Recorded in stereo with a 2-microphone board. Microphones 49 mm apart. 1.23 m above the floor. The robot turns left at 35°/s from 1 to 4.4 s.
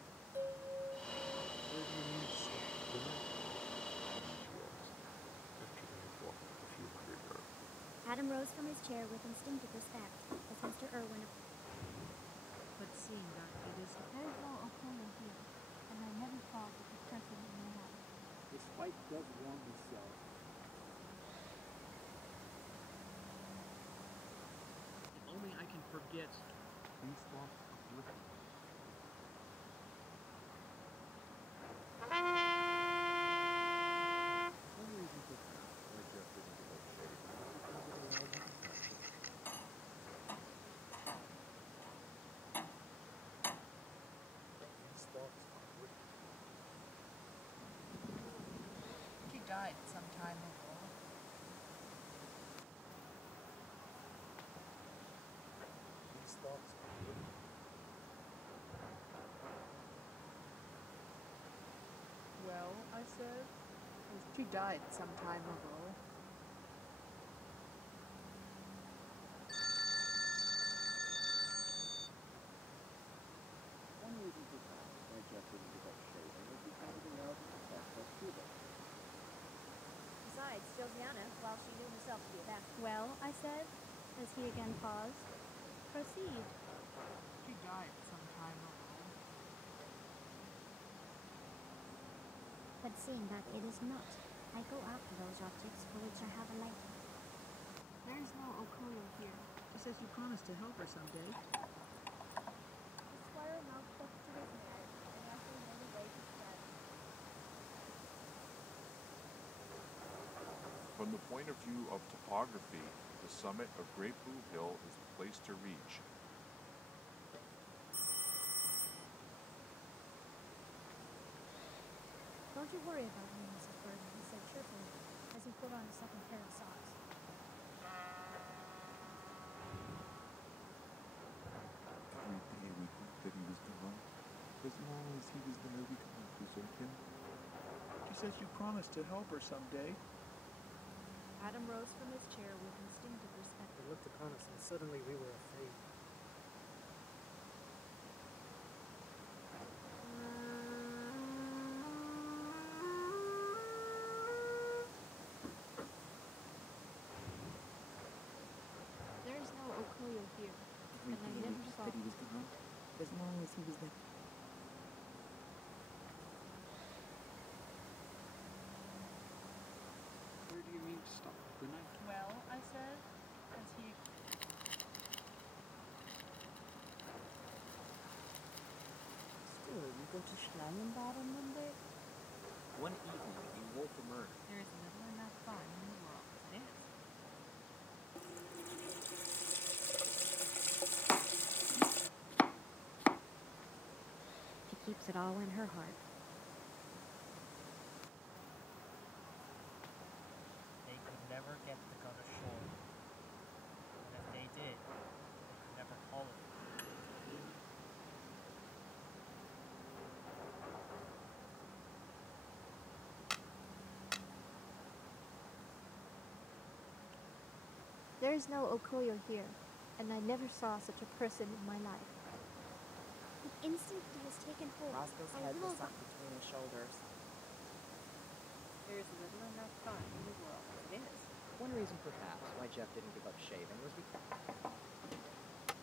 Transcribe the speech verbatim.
Adam rose from his chair with instinctive respect as Mister Irwin. But seeing that it is very well appointed here, and I never thought of the person in my life. This fight does warm itself. If only I can forget these thoughts of living. He died some time ago. These thoughts are living. Well, I said, she died some time ago. One reason for that, why Jeff didn't give up shaving, was because of the knowledge of the fact that Cuba. Besides, Josiana, while she knew herself to be a bastard. Well, I said, as he again paused, proceed. She died some time ago. But seeing that it is not, I go after those objects for which I have a liking. There is no Okoye here. She says you promised to help her someday. The squire now took to his head and after many ways he said. From the point of view of topography, the summit of Great Blue Hill is the place to reach. Don't you worry about me, Missus Burton, he said cheerfully, as he put on a second pair of socks. Every day we hoped that he was gone. As long as he was there, we could not desert him. She says you promised to help her someday. Adam rose from his chair with instinctive respect. They looked upon us, and suddenly we were afraid. There is no Okoye here, and I never saw that he was gone. As long as he was there. Where do you mean stop the night? Well, I said, as he... Still, you go to Schlangenbad on Monday? One evening, you woke for murder. There is little enough fun in the world to dance. She keeps it all in her heart. Never get to go to shore. And if they did, they could never haul it. There is no Okoye here, and I never saw such a person in my life. The instinct has taken hold. Roscoe's head was sunk between his shoulders. There is little enough fun in the world as it is. One reason, perhaps, why Jeff didn't give up shaving was because...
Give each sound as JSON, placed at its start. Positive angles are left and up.
{"t": 0.3, "sound": "a bell", "side_deg": -55}
{"t": 1.7, "sound": "a man speaking", "side_deg": 45}
{"t": 8.1, "sound": "a woman speaking", "side_deg": -30}
{"t": 10.3, "sound": "knocking", "side_deg": -85}
{"t": 12.8, "sound": "a woman speaking", "side_deg": 55}
{"t": 14.1, "sound": "a woman speaking", "side_deg": 40}
{"t": 18.5, "sound": "a man speaking", "side_deg": -75}
{"t": 25.1, "sound": "a man speaking", "side_deg": 25}
{"t": 27.0, "sound": "a man speaking", "side_deg": 65}
{"t": 32.0, "sound": "a trumpet", "side_deg": -10}
{"t": 34.8, "sound": "a man speaking", "side_deg": 60}
{"t": 38.0, "sound": "scissors", "side_deg": -45}
{"t": 39.5, "sound": "a rattle", "side_deg": 45}
{"t": 44.8, "sound": "a man speaking", "side_deg": -75}
{"t": 47.6, "sound": "a bird", "side_deg": 65}
{"t": 49.3, "sound": "a woman speaking", "side_deg": 10}
{"t": 56.1, "sound": "a man speaking", "side_deg": 85}
{"t": 62.4, "sound": "a woman speaking", "side_deg": -65}
{"t": 64.3, "sound": "a woman speaking", "side_deg": -85}
{"t": 69.5, "sound": "a phone ringing", "side_deg": 10}
{"t": 74.0, "sound": "a man speaking", "side_deg": -60}
{"t": 80.2, "sound": "a woman speaking", "side_deg": -60}
{"t": 82.8, "sound": "a woman speaking", "side_deg": 50}
{"t": 87.4, "sound": "a woman speaking", "side_deg": 40}
{"t": 92.8, "sound": "a woman speaking", "side_deg": -70}
{"t": 98.0, "sound": "a woman speaking", "side_deg": 65}
{"t": 99.7, "sound": "a man speaking", "side_deg": 70}
{"t": 101.1, "sound": "keys jangling", "side_deg": 40}
{"t": 103.1, "sound": "a woman speaking", "side_deg": -80}
{"t": 111.0, "sound": "a man speaking", "side_deg": -10}
{"t": 117.9, "sound": "a phone ringing", "side_deg": -45}
{"t": 122.5, "sound": "a woman speaking", "side_deg": -60}
{"t": 127.8, "sound": "a trumpet", "side_deg": -35}
{"t": 132.1, "sound": "a man speaking", "side_deg": 75}
{"t": 138.1, "sound": "a man speaking", "side_deg": 60}
{"t": 141.4, "sound": "a woman speaking", "side_deg": -30}
{"t": 143.8, "sound": "a man speaking", "side_deg": 55}
{"t": 150.0, "sound": "a flute", "side_deg": 80}
{"t": 155.4, "sound": "knocking", "side_deg": 35}
{"t": 159.2, "sound": "a woman speaking", "side_deg": 5}
{"t": 160.9, "sound": "a man speaking", "side_deg": 70}
{"t": 170.5, "sound": "a man speaking", "side_deg": 25}
{"t": 172.0, "sound": "a woman speaking", "side_deg": 20}
{"t": 174.1, "sound": "crumpling", "side_deg": 30}
{"t": 179.5, "sound": "a woman speaking", "side_deg": 60}
{"t": 182.8, "sound": "a man speaking", "side_deg": 45}
{"t": 184.5, "sound": "a woman speaking", "side_deg": 35}
{"t": 188.2, "sound": "a running tap", "side_deg": 50}
{"t": 191.1, "sound": "chopping", "side_deg": 30}
{"t": 194.7, "sound": "a woman speaking", "side_deg": -25}
{"t": 200.9, "sound": "a man speaking", "side_deg": 50}
{"t": 206.5, "sound": "a microwave", "side_deg": 45}
{"t": 213.3, "sound": "a clap", "side_deg": 10}
{"t": 218.2, "sound": "a woman speaking", "side_deg": 65}
{"t": 223.4, "sound": "a woman speaking", "side_deg": -10}
{"t": 224.9, "sound": "a woman speaking", "side_deg": -45}
{"t": 228.9, "sound": "a woman speaking", "side_deg": 40}
{"t": 231.6, "sound": "a man speaking", "side_deg": -25}
{"t": 234.1, "sound": "knocking", "side_deg": -10}